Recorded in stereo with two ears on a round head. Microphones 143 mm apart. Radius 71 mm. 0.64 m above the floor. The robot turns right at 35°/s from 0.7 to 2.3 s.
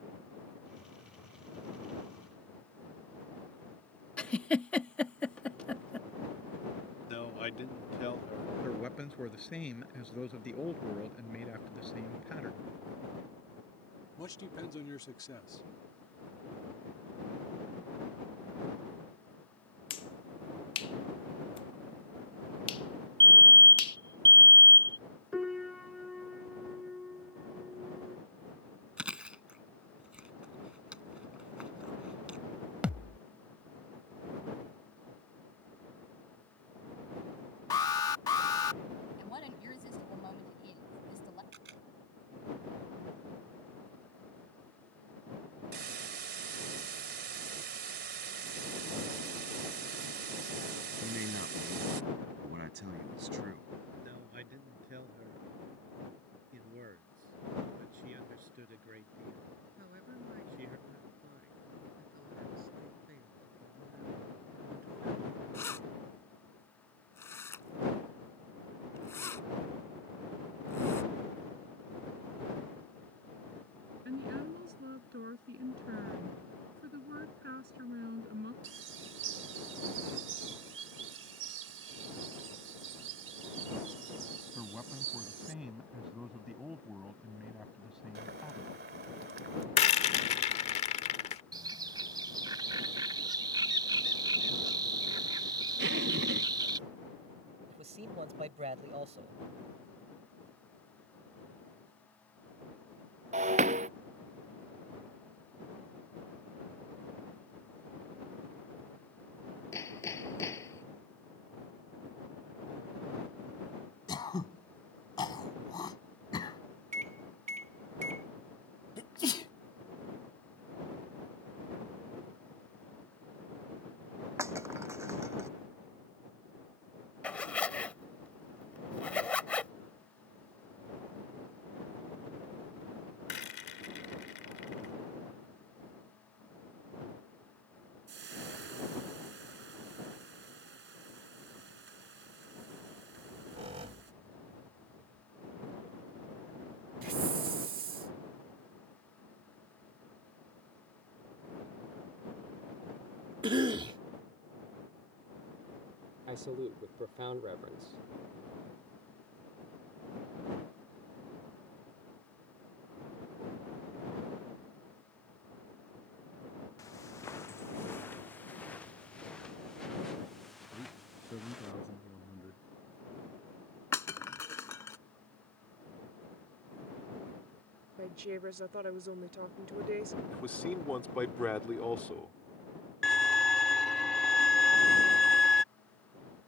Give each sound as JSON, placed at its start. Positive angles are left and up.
{"t": 4.2, "sound": "a giggle", "side_deg": 10}
{"t": 7.1, "sound": "a man speaking", "side_deg": 40}
{"t": 8.6, "sound": "a man speaking", "side_deg": 5}
{"t": 14.2, "sound": "a man speaking", "side_deg": 25}
{"t": 19.9, "sound": "a finger snap", "side_deg": 35}
{"t": 23.2, "sound": "a fire alarm", "side_deg": -25}
{"t": 25.3, "sound": "a piano", "side_deg": -5}
{"t": 29.0, "sound": "chewing", "side_deg": -5}
{"t": 32.8, "sound": "a thud", "side_deg": -5}
{"t": 37.7, "sound": "an alarm", "side_deg": 25}
{"t": 39.2, "sound": "a woman speaking", "side_deg": 30}
{"t": 41.5, "sound": "a camera shutter", "side_deg": -80}
{"t": 45.7, "sound": "a hiss", "side_deg": -70}
{"t": 51.0, "sound": "a man speaking", "side_deg": -75}
{"t": 54.0, "sound": "a man speaking", "side_deg": -55}
{"t": 59.8, "sound": "a woman speaking", "side_deg": -60}
{"t": 65.5, "sound": "keys jangling", "side_deg": 15}
{"t": 74.0, "sound": "a woman speaking", "side_deg": -70}
{"t": 78.6, "sound": "a bird", "side_deg": -90}
{"t": 84.5, "sound": "a man speaking", "side_deg": -5}
{"t": 88.2, "sound": "boiling", "side_deg": -70}
{"t": 89.8, "sound": "a rattle", "side_deg": 40}
{"t": 91.5, "sound": "a bird", "side_deg": -25}
{"t": 95.8, "sound": "a zipper", "side_deg": -85}
{"t": 97.7, "sound": "a man speaking", "side_deg": -45}
{"t": 103.3, "sound": "breaking glass", "side_deg": -45}
{"t": 109.7, "sound": "hammering", "side_deg": 20}
{"t": 114.1, "sound": "throat clearing", "side_deg": 25}
{"t": 116.9, "sound": "a microwave", "side_deg": -45}
{"t": 119.0, "sound": "a sneeze", "side_deg": 25}
{"t": 124.4, "sound": "breaking glass", "side_deg": -15}
{"t": 127.2, "sound": "a zipper", "side_deg": 10}
{"t": 133.3, "sound": "a rattle", "side_deg": 70}
{"t": 138.1, "sound": "frying", "side_deg": -80}
{"t": 143.1, "sound": "a squeak", "side_deg": -35}
{"t": 147.0, "sound": "a hiss", "side_deg": -60}
{"t": 153.4, "sound": "a cough", "side_deg": -30}
{"t": 156.3, "sound": "a man speaking", "side_deg": -40}
{"t": 166.8, "sound": "footsteps", "side_deg": 20}
{"t": 170.7, "sound": "a man speaking", "side_deg": 15}
{"t": 173.9, "sound": "breaking glass", "side_deg": 15}
{"t": 178.0, "sound": "a woman speaking", "side_deg": -60}
{"t": 180.3, "sound": "a man speaking", "side_deg": 10}
{"t": 183.0, "sound": "a violin", "side_deg": 5}